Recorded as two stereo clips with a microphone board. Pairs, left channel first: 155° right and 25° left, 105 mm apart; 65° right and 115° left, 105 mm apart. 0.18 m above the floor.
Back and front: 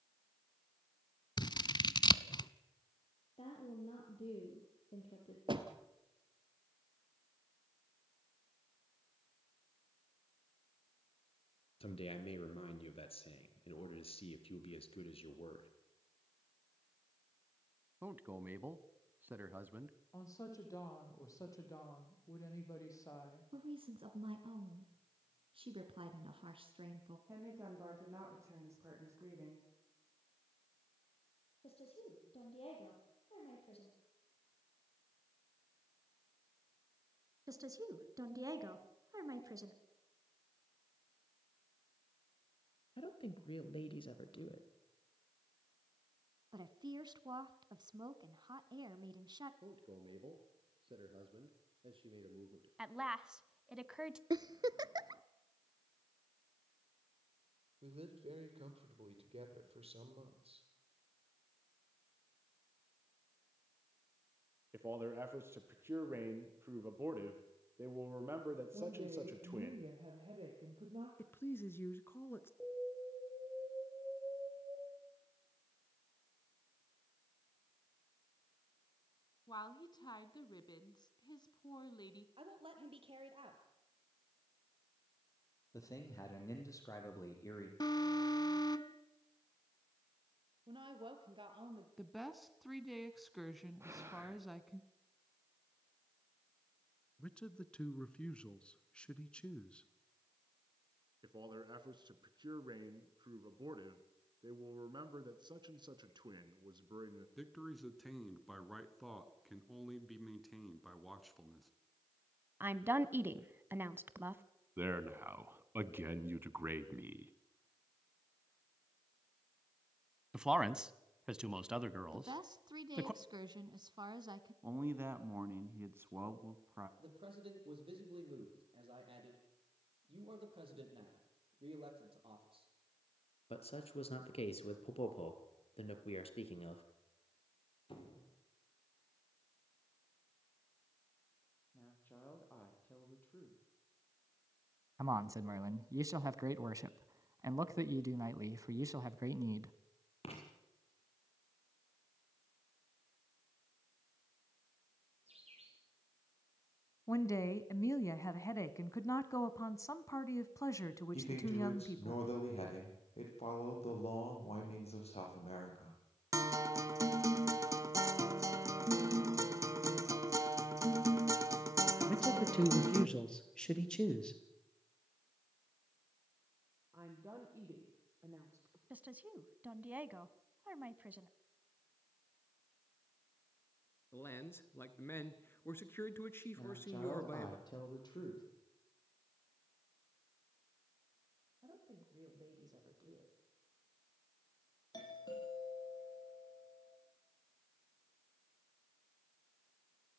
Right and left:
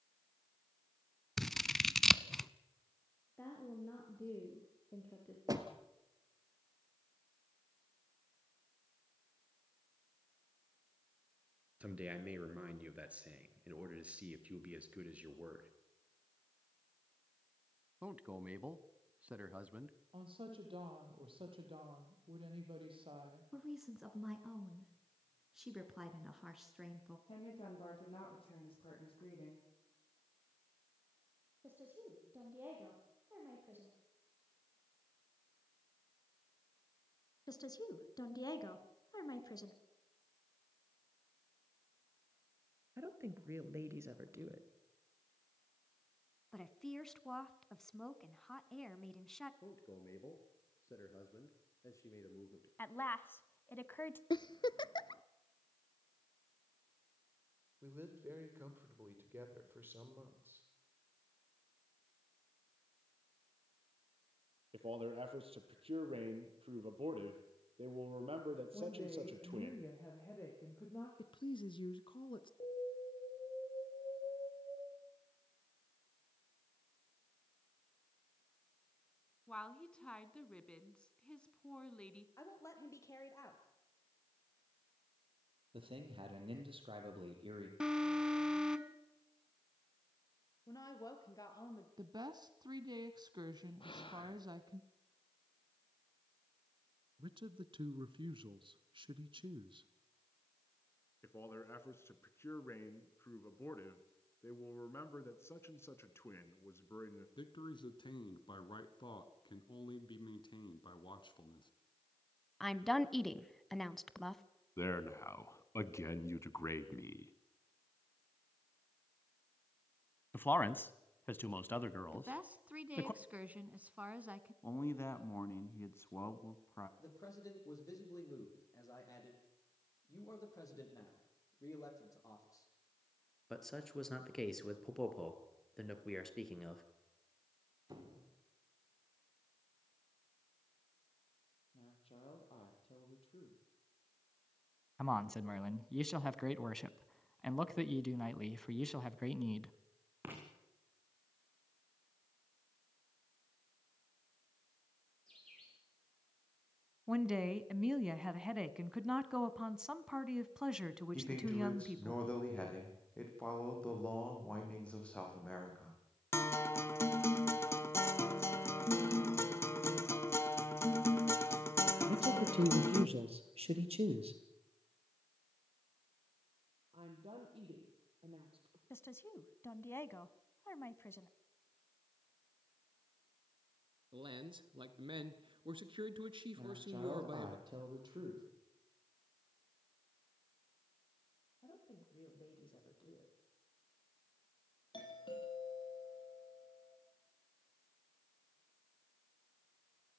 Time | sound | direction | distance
1.4 | scissors | 150° right | 0.9 m
3.4 | a woman speaking | 135° right | 6 m
5.5 | a door slam | 60° left | 2 m
11.8 | a man speaking | 170° right | 3.5 m
18.0 | a man speaking | 60° left | 1.0 m
20.1 | a woman speaking | 145° left | 6 m
23.5 | a woman speaking | 25° left | 2.5 m
27.3 | a woman speaking | 40° right | 7.5 m
31.6 | a woman speaking | 175° right | 7.5 m
37.5 | a woman speaking | 25° right | 2.5 m
43.0 | a woman speaking | 175° left | 2.5 m
46.5 | a woman speaking | 15° left | 1.6 m
49.6 | a man speaking | 10° right | 3 m
52.8 | a woman speaking | 50° right | 1.3 m
54.3 | a giggle | 25° right | 0.6 m
57.8 | a man speaking | 45° left | 5.5 m
64.7 | a man speaking | 90° left | 4.5 m
68.7 | a woman speaking | 5° right | 5.5 m
71.2 | a woman speaking | 90° right | 1.9 m
72.6 | an alarm | 70° right | 10 m
79.5 | a woman speaking | 145° right | 2.0 m
82.4 | a woman speaking | 5° right | 4.5 m
85.7 | a man speaking | 145° left | 5.5 m
87.8 | an alarm | 170° right | 1.3 m
90.7 | a woman speaking | 15° right | 5 m
92.0 | a woman speaking | 115° left | 1.3 m
93.8 | whispering | 40° right | 3 m
97.2 | a man speaking | 125° left | 1.6 m
101.2 | a man speaking | 10° right | 2.5 m
107.4 | a man speaking | 70° right | 1.9 m
112.6 | a woman speaking | 15° left | 1.0 m
114.8 | a man speaking | 30° right | 1.3 m
120.3 | a man speaking | 50° right | 1.1 m
122.1 | a woman speaking | 45° left | 1.5 m
124.6 | a man speaking | 25° right | 1.3 m
127.0 | a man speaking | 10° right | 8 m
133.5 | a man speaking | 155° right | 3.5 m
137.9 | a squeak | 165° left | 8 m
141.7 | a woman speaking | 85° right | 5.5 m
145.0 | a man speaking | 15° left | 1.1 m
150.2 | writing | 175° right | 7 m
155.3 | a bird | 15° left | 4 m
157.1 | a woman speaking | 170° right | 1.4 m
161.1 | a man speaking | 145° right | 9.5 m
166.3 | a guitar | 20° right | 0.8 m
172.1 | a man speaking | 120° left | 3.5 m
176.9 | a woman speaking | 95° left | 5 m
178.9 | a woman speaking | 35° right | 1.1 m
184.1 | a man speaking | 140° left | 2.0 m
186.6 | a woman speaking | 155° left | 8 m
191.6 | a woman speaking | 30° right | 10 m
194.9 | a doorbell | 105° right | 9.5 m